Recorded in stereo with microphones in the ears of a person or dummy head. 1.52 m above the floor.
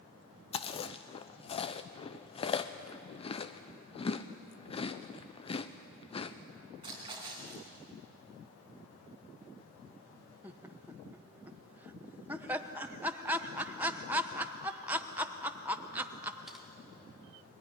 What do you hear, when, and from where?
0.5 s chewing: 25° left (ahead or behind), 0.6 m
6.8 s a splash: 30° right (ahead or behind), 3.5 m
10.4 s laughter: 5° right (ahead or behind), 1.0 m
16.5 s typing on a keyboard: 5° right (ahead or behind), 1.4 m